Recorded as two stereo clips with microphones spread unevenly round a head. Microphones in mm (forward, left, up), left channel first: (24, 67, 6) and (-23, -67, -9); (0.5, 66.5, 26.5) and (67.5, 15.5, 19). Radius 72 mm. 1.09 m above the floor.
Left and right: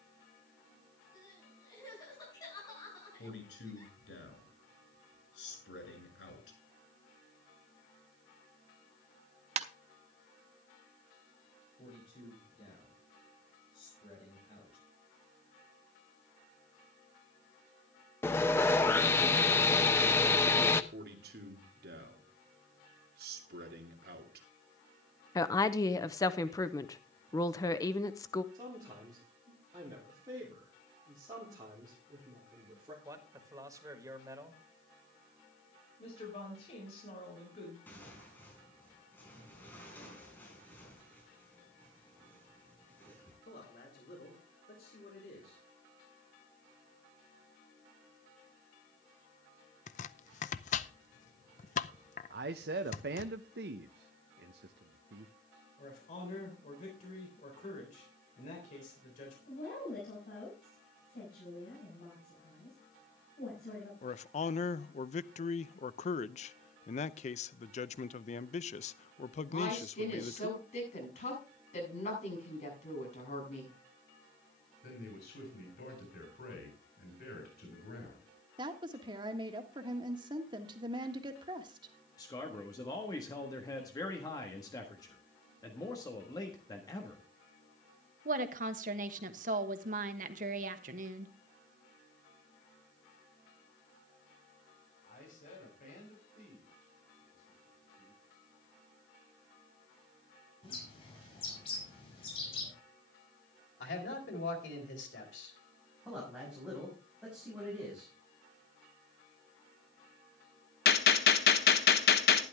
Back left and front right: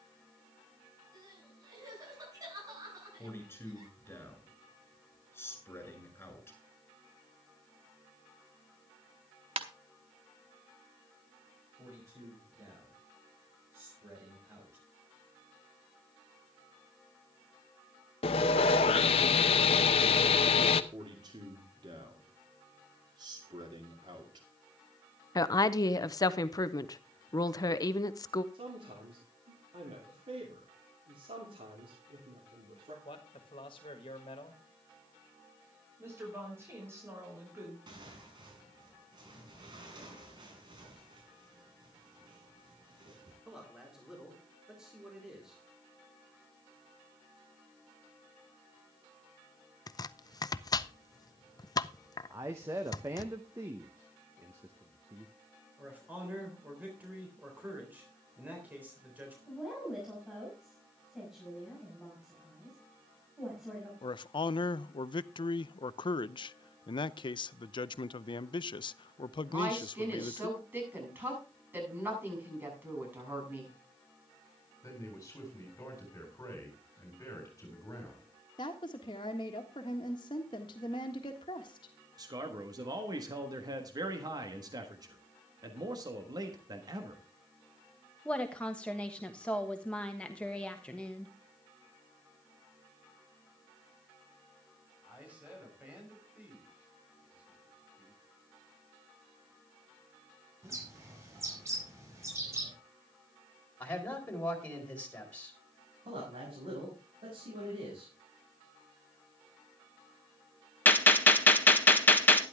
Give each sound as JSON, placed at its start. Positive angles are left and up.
{"t": 1.1, "sound": "crying", "azimuth_deg": 5, "distance_m": 7.5}
{"t": 3.2, "sound": "a man speaking", "azimuth_deg": 80, "distance_m": 6.0}
{"t": 9.6, "sound": "a ringtone", "azimuth_deg": -70, "distance_m": 0.8}
{"t": 11.8, "sound": "a man speaking", "azimuth_deg": 20, "distance_m": 9.0}
{"t": 18.2, "sound": "sawing", "azimuth_deg": 145, "distance_m": 0.6}
{"t": 20.9, "sound": "a man speaking", "azimuth_deg": -90, "distance_m": 2.5}
{"t": 25.4, "sound": "a woman speaking", "azimuth_deg": 135, "distance_m": 0.7}
{"t": 28.5, "sound": "a man speaking", "azimuth_deg": -45, "distance_m": 3.0}
{"t": 33.0, "sound": "a man speaking", "azimuth_deg": -175, "distance_m": 1.6}
{"t": 36.0, "sound": "a woman speaking", "azimuth_deg": 20, "distance_m": 5.5}
{"t": 37.9, "sound": "tearing paper", "azimuth_deg": -5, "distance_m": 6.0}
{"t": 43.5, "sound": "a man speaking", "azimuth_deg": 45, "distance_m": 4.0}
{"t": 49.9, "sound": "chopping", "azimuth_deg": 105, "distance_m": 0.6}
{"t": 52.3, "sound": "a man speaking", "azimuth_deg": -105, "distance_m": 0.6}
{"t": 55.8, "sound": "a man speaking", "azimuth_deg": 35, "distance_m": 3.5}
{"t": 59.5, "sound": "a woman speaking", "azimuth_deg": 45, "distance_m": 6.0}
{"t": 64.0, "sound": "a man speaking", "azimuth_deg": 115, "distance_m": 0.5}
{"t": 69.5, "sound": "a woman speaking", "azimuth_deg": 30, "distance_m": 7.5}
{"t": 74.8, "sound": "a man speaking", "azimuth_deg": 85, "distance_m": 4.0}
{"t": 78.6, "sound": "a woman speaking", "azimuth_deg": -165, "distance_m": 1.5}
{"t": 82.2, "sound": "a man speaking", "azimuth_deg": 5, "distance_m": 1.5}
{"t": 88.2, "sound": "a woman speaking", "azimuth_deg": -135, "distance_m": 1.2}
{"t": 95.0, "sound": "a man speaking", "azimuth_deg": 35, "distance_m": 8.0}
{"t": 100.6, "sound": "a bird", "azimuth_deg": 20, "distance_m": 6.0}
{"t": 103.8, "sound": "a man speaking", "azimuth_deg": 70, "distance_m": 4.5}
{"t": 106.0, "sound": "a man speaking", "azimuth_deg": -25, "distance_m": 6.0}
{"t": 110.8, "sound": "a gunshot", "azimuth_deg": 75, "distance_m": 1.4}